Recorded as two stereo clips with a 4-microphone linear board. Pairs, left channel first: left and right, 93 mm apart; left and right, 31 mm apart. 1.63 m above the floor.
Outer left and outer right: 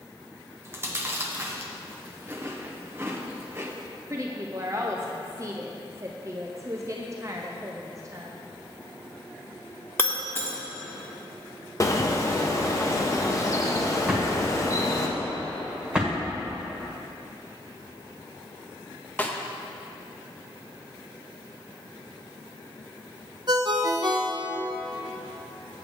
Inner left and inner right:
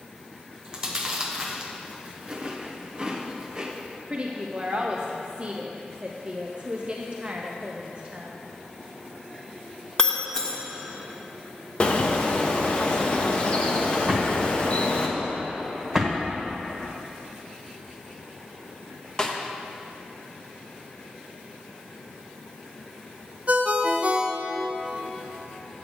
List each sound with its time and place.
0.7 s chewing: 25° right (ahead or behind), 0.7 m
4.1 s a woman speaking: 30° right (ahead or behind), 0.5 m
10.0 s breaking glass: 20° left (ahead or behind), 0.9 m
11.8 s a bird: 35° left (ahead or behind), 0.7 m
14.1 s a drawer: 10° right (ahead or behind), 1.5 m
19.2 s a snare drum: 20° left (ahead or behind), 0.6 m
23.5 s a ringtone: 50° right (ahead or behind), 0.9 m